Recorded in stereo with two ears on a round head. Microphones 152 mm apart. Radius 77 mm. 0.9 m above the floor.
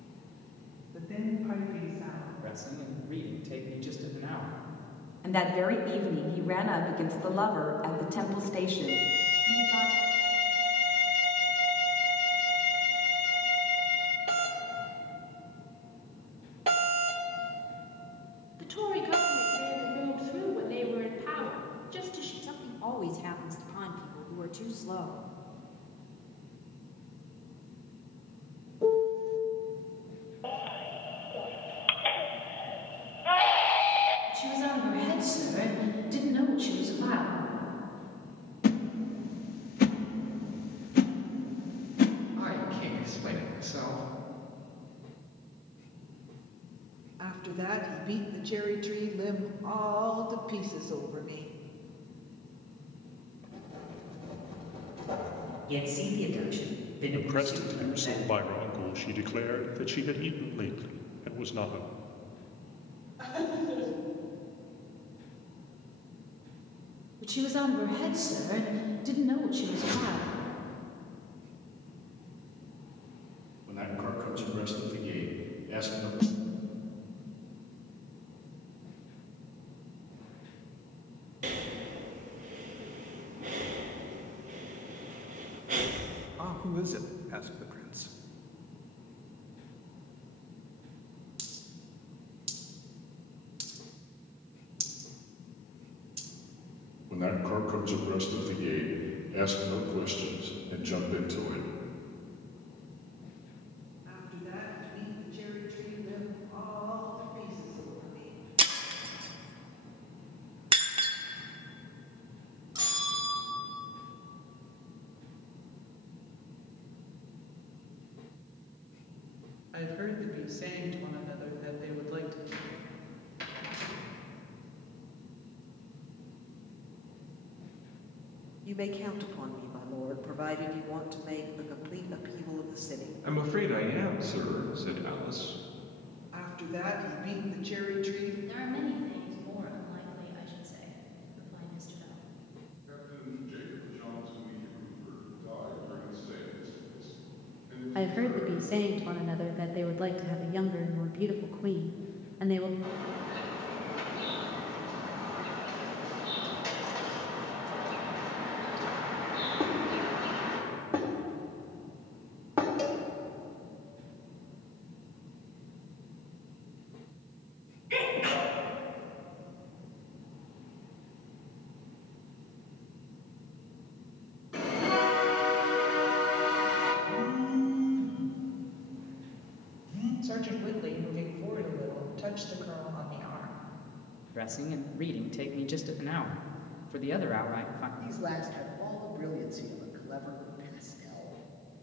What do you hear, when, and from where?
0.9 s a woman speaking: centre (ahead or behind), 1.4 m; by 2.3 s 30° right (ahead or behind), 2.5 m
2.4 s a man speaking: 40° right (ahead or behind), 2 m
5.2 s a woman speaking: 10° left (ahead or behind), 1.2 m
8.9 s a violin: 50° left (ahead or behind), 1.0 m
14.3 s a doorbell: 35° right (ahead or behind), 0.8 m
18.6 s a woman speaking: 15° right (ahead or behind), 2.5 m
22.4 s a woman speaking: 40° left (ahead or behind), 0.7 m
28.8 s a piano: 5° right (ahead or behind), 0.5 m
30.4 s a baby crying: 10° left (ahead or behind), 0.6 m
34.3 s a woman speaking: 85° right, 3 m
38.6 s a whoosh: 55° left (ahead or behind), 0.5 m
42.4 s a man speaking: 75° right (ahead or behind), 2 m
47.2 s a woman speaking: 30° right (ahead or behind), 0.8 m
53.4 s writing: 40° right (ahead or behind), 2 m
55.7 s a man speaking: 75° right (ahead or behind), 3 m
57.1 s a man speaking: 40° left (ahead or behind), 0.7 m
63.2 s laughter: 25° right (ahead or behind), 3 m
67.2 s a woman speaking: 20° right (ahead or behind), 0.9 m
69.7 s a whoosh: 35° right (ahead or behind), 1.4 m
73.7 s a man speaking: 30° right (ahead or behind), 2.5 m
76.2 s a snare drum: 5° left (ahead or behind), 0.6 m
81.4 s breathing: 45° right (ahead or behind), 0.5 m
86.4 s a man speaking: 10° right (ahead or behind), 0.6 m
91.4 s a dropped coin: 35° right (ahead or behind), 0.8 m
97.1 s a man speaking: 35° right (ahead or behind), 2.0 m
104.0 s a woman speaking: 75° right (ahead or behind), 2.5 m
108.6 s breaking glass: 30° right (ahead or behind), 0.6 m
112.8 s a bell: 25° right (ahead or behind), 1.2 m
119.7 s a woman speaking: 65° right (ahead or behind), 1.5 m
122.5 s a cupboard door: 60° right (ahead or behind), 1.5 m
128.7 s a woman speaking: 10° right (ahead or behind), 1.1 m
133.2 s a man speaking: 60° right (ahead or behind), 1.2 m
136.3 s a woman speaking: 30° right (ahead or behind), 1.5 m
138.5 s a woman speaking: 65° right (ahead or behind), 2 m
142.9 s a man speaking: 70° right (ahead or behind), 3 m
147.9 s a woman speaking: 10° right (ahead or behind), 0.5 m
152.8 s a bird: 20° right (ahead or behind), 2.5 m
159.6 s dishes clattering: 15° right (ahead or behind), 1.1 m
162.8 s a cowbell: centre (ahead or behind), 1.1 m
167.9 s a sneeze: 55° right (ahead or behind), 3.5 m
174.5 s a bell: centre (ahead or behind), 1.9 m
177.1 s a phone buzzing: 15° right (ahead or behind), 2.5 m
180.2 s a woman speaking: 30° right (ahead or behind), 3 m
184.3 s a man speaking: 45° left (ahead or behind), 0.6 m
188.0 s a man speaking: 60° right (ahead or behind), 1.3 m